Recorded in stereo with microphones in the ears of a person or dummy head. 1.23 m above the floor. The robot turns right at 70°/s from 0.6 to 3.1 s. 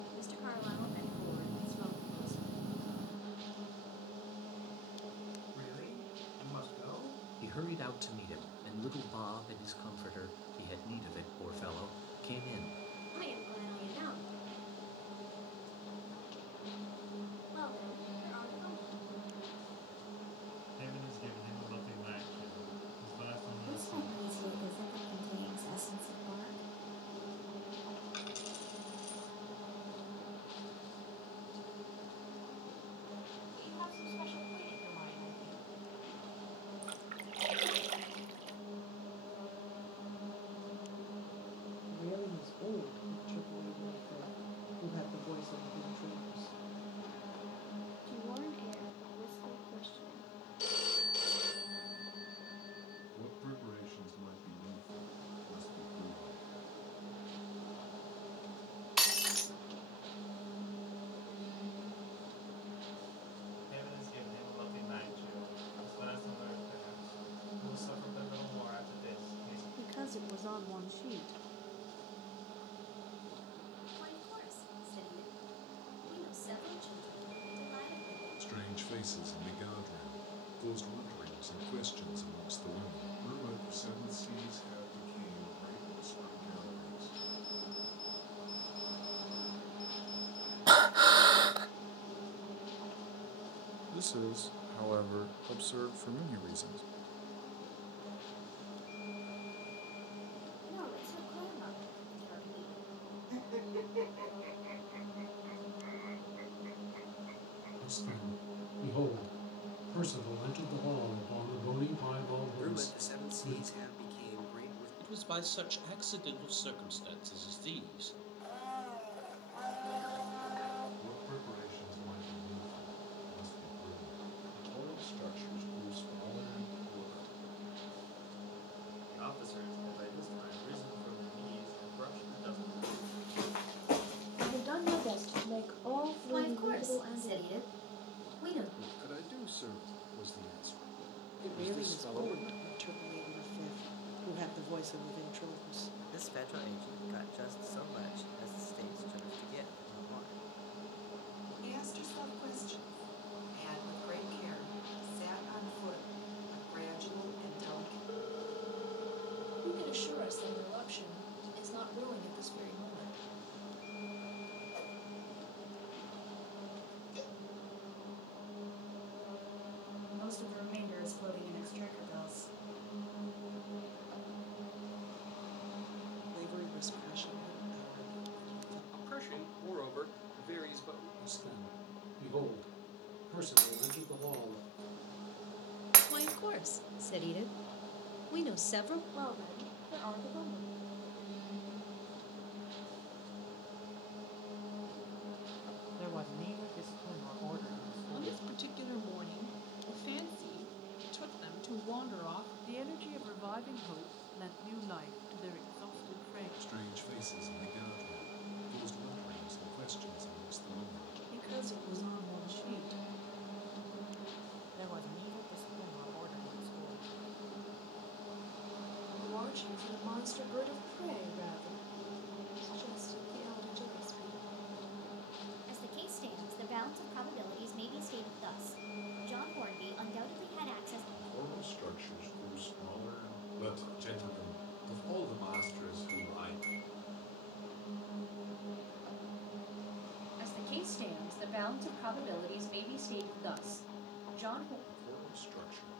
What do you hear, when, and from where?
0.1 s a woman speaking: 95° left, 1.8 m; by 2.6 s 125° right, 1.8 m
5.5 s a man speaking: 70° left (ahead or behind), 3.5 m
7.4 s a man speaking: 15° left (ahead or behind), 0.8 m
13.1 s a woman speaking: 45° right (ahead or behind), 2.5 m
17.5 s a woman speaking: 70° left (ahead or behind), 3 m
20.8 s a man speaking: 45° right (ahead or behind), 6.5 m
23.7 s a woman speaking: 20° right (ahead or behind), 1.7 m
28.1 s a dropped coin: 85° left, 6.5 m
33.5 s a woman speaking: 30° left (ahead or behind), 3 m
36.8 s a splash: 40° right (ahead or behind), 0.6 m
41.9 s a woman speaking: 30° left (ahead or behind), 1.2 m
48.1 s a woman speaking: 10° left (ahead or behind), 1.4 m
50.6 s a phone ringing: 50° left (ahead or behind), 2.5 m
53.1 s a man speaking: 80° left, 4.5 m
59.0 s breaking glass: centre (ahead or behind), 1.2 m
63.7 s a man speaking: 80° left, 6 m
69.8 s a woman speaking: 20° right (ahead or behind), 0.5 m
74.0 s a woman speaking: 85° right, 3.5 m
78.4 s a man speaking: 65° left (ahead or behind), 1.6 m
83.2 s a man speaking: 50° left (ahead or behind), 5.5 m
87.2 s an alarm clock: 25° left (ahead or behind), 0.8 m
90.7 s breathing: 25° right (ahead or behind), 0.5 m
93.9 s a man speaking: 65° right (ahead or behind), 0.6 m
100.7 s a woman speaking: 10° left (ahead or behind), 2.5 m
103.3 s laughter: 85° right, 4 m
107.8 s a man speaking: 85° left, 2.5 m
112.6 s a man speaking: 70° left (ahead or behind), 1.4 m
115.0 s a man speaking: 30° right (ahead or behind), 1.3 m
118.4 s a blender: centre (ahead or behind), 1.0 m
121.0 s a man speaking: 15° left (ahead or behind), 3 m
124.5 s a man speaking: 45° right (ahead or behind), 5.5 m
129.1 s a man speaking: 80° right, 2 m
132.8 s footsteps: 65° left (ahead or behind), 4 m; by 135.4 s 45° left (ahead or behind), 3 m
134.4 s a woman speaking: centre (ahead or behind), 2 m
136.3 s a woman speaking: 75° right (ahead or behind), 5 m
138.8 s a man speaking: 10° right (ahead or behind), 1.7 m
141.5 s a woman speaking: 40° right (ahead or behind), 1.1 m
146.1 s a man speaking: 65° left (ahead or behind), 0.6 m
151.6 s a woman speaking: 85° left, 4.5 m
158.1 s a ringtone: 25° left (ahead or behind), 1.4 m
159.6 s a woman speaking: 40° right (ahead or behind), 3.5 m
164.7 s a whoosh: 75° left (ahead or behind), 1.9 m
167.2 s a cowbell: 50° left (ahead or behind), 2.5 m
170.1 s a woman speaking: 55° right (ahead or behind), 5.5 m
176.3 s a woman speaking: 45° right (ahead or behind), 1.2 m
178.9 s a man speaking: 15° left (ahead or behind), 1.5 m
181.2 s a man speaking: 85° right, 3.5 m
183.6 s breaking glass: 55° right (ahead or behind), 0.9 m
186.1 s a woman speaking: 35° left (ahead or behind), 0.9 m
189.2 s a woman speaking: 20° right (ahead or behind), 1.0 m
196.0 s a man speaking: 5° left (ahead or behind), 1.1 m
198.1 s a woman speaking: 20° left (ahead or behind), 0.9 m
202.7 s a woman speaking: 10° right (ahead or behind), 0.6 m
206.6 s a man speaking: 80° right, 1.9 m
211.3 s a woman speaking: 45° right (ahead or behind), 2.5 m
214.8 s a man speaking: 25° right (ahead or behind), 0.7 m
219.1 s a woman speaking: 15° right (ahead or behind), 2.5 m
225.7 s a woman speaking: 40° right (ahead or behind), 1.2 m
231.1 s a man speaking: 45° left (ahead or behind), 2.5 m
233.6 s a man speaking: 75° left (ahead or behind), 3 m
235.5 s a microwave: 75° right (ahead or behind), 4.5 m
240.4 s a woman speaking: 15° right (ahead or behind), 2 m
244.9 s a man speaking: 75° right (ahead or behind), 1.9 m